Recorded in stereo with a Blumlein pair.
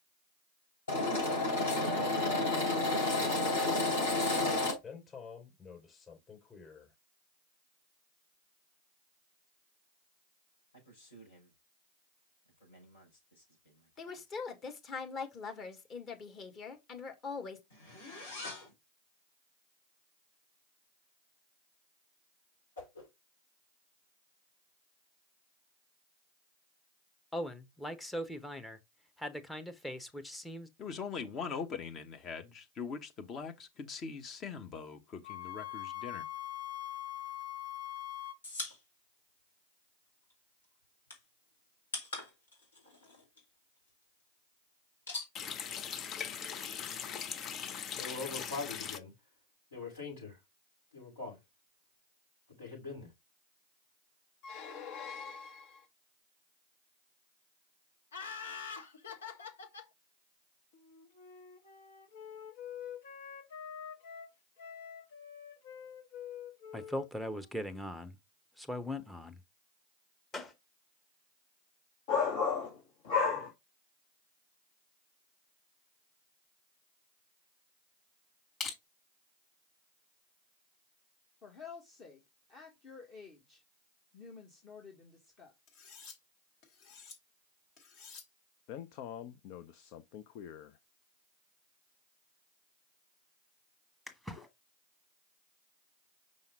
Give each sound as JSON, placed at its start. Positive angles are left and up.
{"t": 0.9, "sound": "a drill", "azimuth_deg": 65, "distance_m": 4.5}
{"t": 4.8, "sound": "a man speaking", "azimuth_deg": 20, "distance_m": 4.5}
{"t": 10.7, "sound": "a man speaking", "azimuth_deg": 65, "distance_m": 5.0}
{"t": 14.0, "sound": "a woman speaking", "azimuth_deg": 30, "distance_m": 1.9}
{"t": 17.7, "sound": "a zipper", "azimuth_deg": 65, "distance_m": 4.5}
{"t": 22.8, "sound": "a whoosh", "azimuth_deg": 70, "distance_m": 3.0}
{"t": 27.3, "sound": "a man speaking", "azimuth_deg": 5, "distance_m": 0.9}
{"t": 30.8, "sound": "a man speaking", "azimuth_deg": 30, "distance_m": 1.1}
{"t": 35.2, "sound": "a flute", "azimuth_deg": 60, "distance_m": 0.9}
{"t": 38.4, "sound": "a pop", "azimuth_deg": 70, "distance_m": 2.5}
{"t": 45.4, "sound": "a running tap", "azimuth_deg": 30, "distance_m": 0.6}
{"t": 48.0, "sound": "a man speaking", "azimuth_deg": 70, "distance_m": 5.5}
{"t": 54.4, "sound": "a squeak", "azimuth_deg": 40, "distance_m": 1.1}
{"t": 58.1, "sound": "laughter", "azimuth_deg": 65, "distance_m": 1.3}
{"t": 60.7, "sound": "a flute", "azimuth_deg": 55, "distance_m": 1.4}
{"t": 66.7, "sound": "a man speaking", "azimuth_deg": 0, "distance_m": 0.9}
{"t": 70.3, "sound": "a gunshot", "azimuth_deg": 15, "distance_m": 1.4}
{"t": 72.1, "sound": "a shout", "azimuth_deg": 55, "distance_m": 1.9}
{"t": 78.6, "sound": "crushing", "azimuth_deg": 30, "distance_m": 4.0}
{"t": 81.4, "sound": "a woman speaking", "azimuth_deg": 30, "distance_m": 1.5}
{"t": 85.7, "sound": "cutlery clinking", "azimuth_deg": 45, "distance_m": 1.8}
{"t": 88.7, "sound": "a man speaking", "azimuth_deg": 45, "distance_m": 0.6}
{"t": 94.1, "sound": "a splash", "azimuth_deg": 5, "distance_m": 1.5}